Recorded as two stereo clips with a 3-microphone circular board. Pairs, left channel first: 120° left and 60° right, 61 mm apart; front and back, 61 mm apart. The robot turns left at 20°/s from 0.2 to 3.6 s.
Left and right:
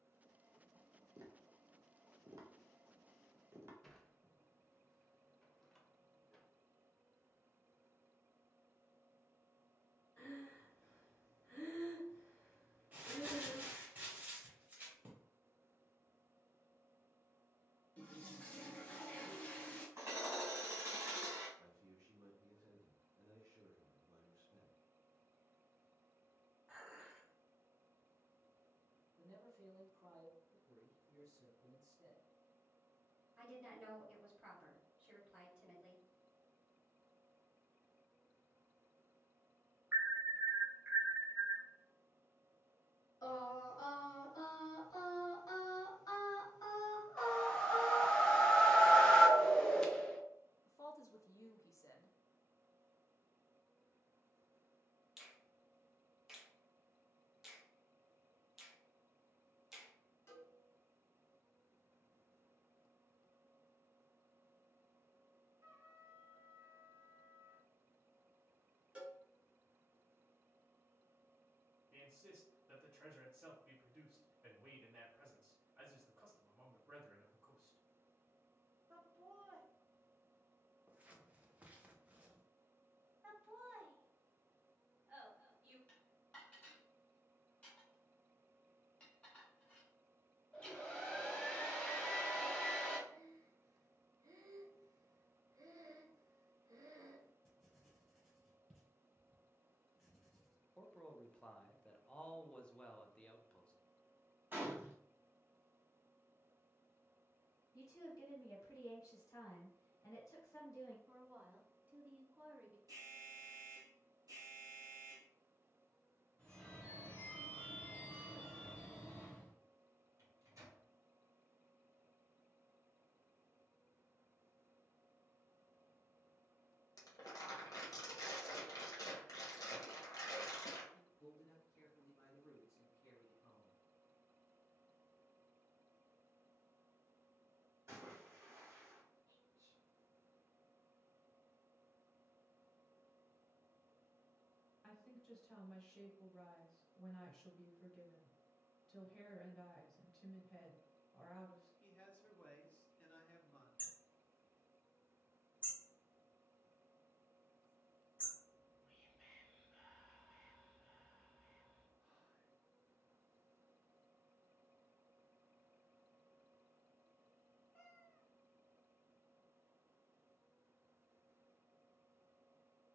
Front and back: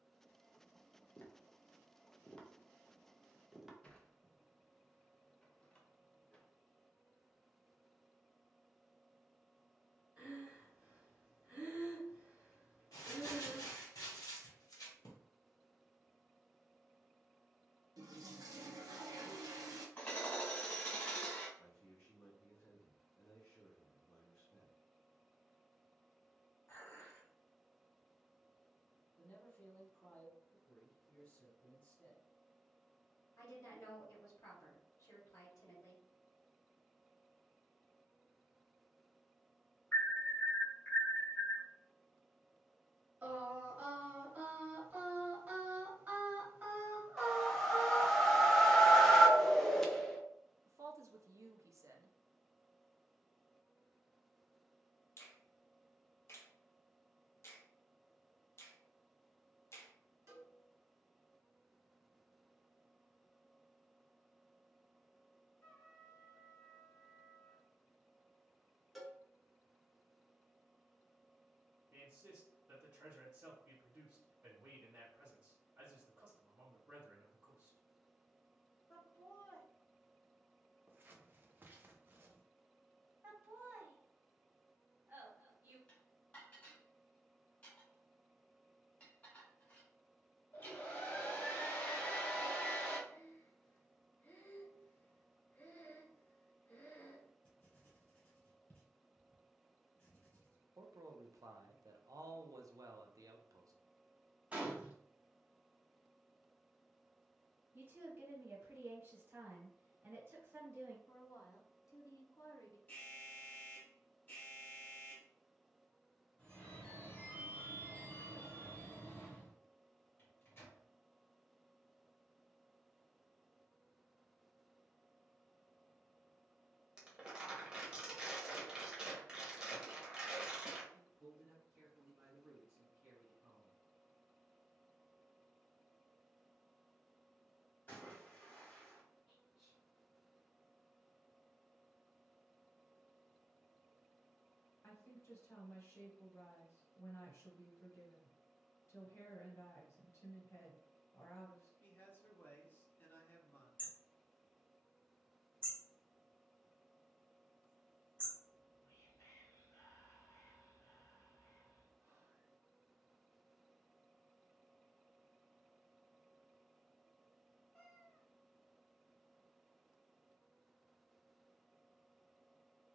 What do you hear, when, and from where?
1.2 s tapping: 50° right, 0.5 m; by 3.7 s 100° right, 0.5 m
3.8 s a sliding door: 45° left, 0.5 m
10.2 s breathing: 140° left, 1.7 m
12.9 s crumpling: 5° left, 0.9 m
18.0 s a toilet flushing: 175° right, 0.6 m
20.0 s hammering: 60° right, 1.7 m
21.6 s a man speaking: 55° right, 0.7 m
26.7 s dishes clattering: 10° left, 1.0 m
29.2 s a man speaking: 70° right, 1.2 m
33.4 s a woman speaking: 15° left, 1.0 m
39.9 s an alarm: 30° right, 0.9 m
43.2 s singing: 120° left, 1.0 m
47.2 s a whoosh: 70° left, 0.5 m
50.7 s a woman speaking: 150° left, 0.5 m
55.2 s a finger snap: 25° left, 0.6 m
60.3 s a cowbell: 155° left, 1.2 m
65.6 s a trumpet: 45° right, 0.7 m
69.0 s a cowbell: 100° right, 1.0 m
71.9 s a man speaking: 125° right, 1.0 m
78.9 s laughter: 30° right, 0.7 m
80.9 s scissors: 125° right, 0.5 m
83.2 s laughter: 130° right, 1.3 m
85.9 s dishes clattering: 55° left, 1.2 m
90.5 s a hair dryer: 50° left, 0.9 m
93.1 s breathing: 60° right, 0.5 m
97.5 s writing: 45° left, 1.8 m
100.8 s a man speaking: 170° right, 0.5 m
104.5 s a gunshot: 115° right, 0.8 m
107.7 s a woman speaking: 130° left, 1.3 m
111.1 s a woman speaking: straight ahead, 0.7 m
112.9 s an alarm: 65° right, 1.1 m
116.4 s a phone ringing: 55° left, 1.0 m
120.2 s a microwave: 50° right, 1.2 m
127.0 s crumpling: 105° left, 0.9 m
130.9 s a man speaking: 130° left, 0.7 m
137.9 s a splash: 50° right, 1.5 m
139.3 s whispering: 95° right, 0.6 m
144.8 s a woman speaking: 40° left, 1.1 m
151.8 s a man speaking: 50° left, 0.7 m
153.8 s hammering: 165° left, 1.5 m
158.4 s whispering: 35° left, 1.0 m
162.0 s whispering: 135° right, 0.9 m
167.7 s a cat meowing: 70° left, 1.3 m